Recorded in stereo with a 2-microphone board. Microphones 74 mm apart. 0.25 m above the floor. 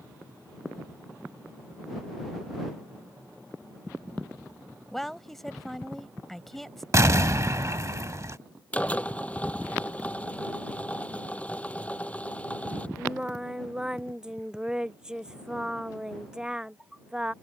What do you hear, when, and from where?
4.9 s a woman speaking: 5° left (ahead or behind)
6.9 s an explosion: 45° right (ahead or behind)
8.7 s a drill: 20° left (ahead or behind)
13.0 s singing: 10° right (ahead or behind)